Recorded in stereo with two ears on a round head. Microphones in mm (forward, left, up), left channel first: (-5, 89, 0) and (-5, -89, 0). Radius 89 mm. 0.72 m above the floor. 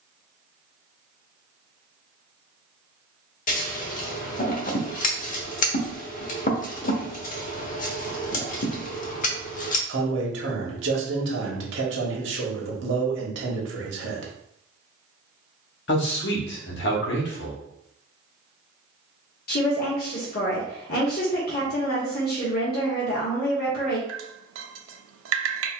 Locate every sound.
3.5 s scissors: 40° left (ahead or behind), 0.9 m
9.9 s a man speaking: 65° right (ahead or behind), 1.4 m
15.9 s a man speaking: 60° left (ahead or behind), 1.4 m
19.5 s a woman speaking: 50° left (ahead or behind), 1.4 m
24.1 s dripping: 65° right (ahead or behind), 0.6 m